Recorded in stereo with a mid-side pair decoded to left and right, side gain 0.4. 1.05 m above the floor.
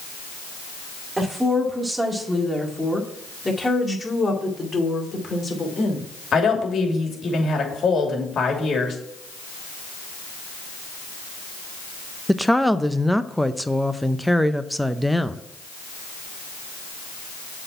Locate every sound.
1.2 s a woman speaking: 20° right, 2.5 m; by 6.1 s 45° left, 3 m
6.3 s a woman speaking: 60° left, 2.5 m
12.3 s a woman speaking: straight ahead, 0.6 m